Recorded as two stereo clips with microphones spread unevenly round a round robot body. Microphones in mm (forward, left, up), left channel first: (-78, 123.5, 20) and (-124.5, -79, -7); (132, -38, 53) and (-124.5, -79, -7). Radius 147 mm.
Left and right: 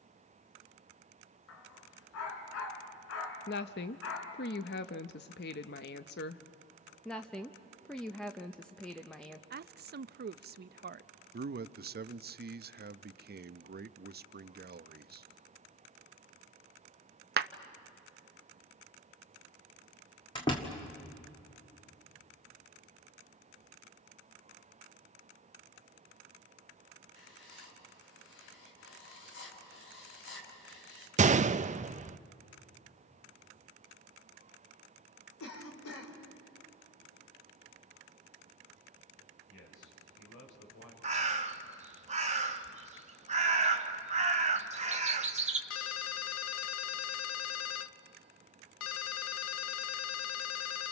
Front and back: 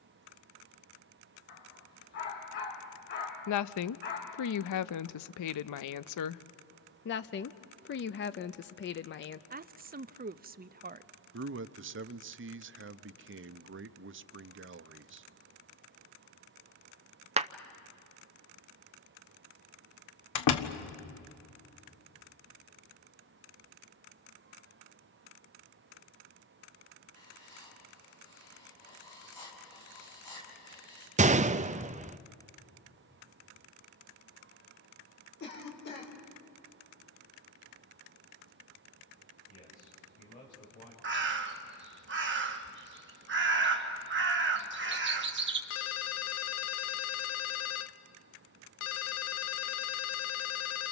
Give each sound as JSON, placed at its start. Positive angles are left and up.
{"t": 1.5, "sound": "a dog barking", "azimuth_deg": 60, "distance_m": 2.5}
{"t": 3.5, "sound": "a woman speaking", "azimuth_deg": 30, "distance_m": 0.6}
{"t": 7.0, "sound": "a woman speaking", "azimuth_deg": -20, "distance_m": 0.6}
{"t": 9.5, "sound": "a woman speaking", "azimuth_deg": -130, "distance_m": 0.6}
{"t": 11.3, "sound": "a man speaking", "azimuth_deg": -140, "distance_m": 0.8}
{"t": 17.4, "sound": "a clap", "azimuth_deg": -115, "distance_m": 0.7}
{"t": 20.4, "sound": "a door slam", "azimuth_deg": 0, "distance_m": 1.4}
{"t": 27.1, "sound": "writing", "azimuth_deg": 85, "distance_m": 4.5}
{"t": 31.2, "sound": "a gunshot", "azimuth_deg": -135, "distance_m": 0.6}
{"t": 35.4, "sound": "a cough", "azimuth_deg": 70, "distance_m": 4.0}
{"t": 39.5, "sound": "a man speaking", "azimuth_deg": 75, "distance_m": 5.0}
{"t": 41.0, "sound": "a bird", "azimuth_deg": -150, "distance_m": 1.8}
{"t": 45.7, "sound": "a ringtone", "azimuth_deg": 55, "distance_m": 0.5}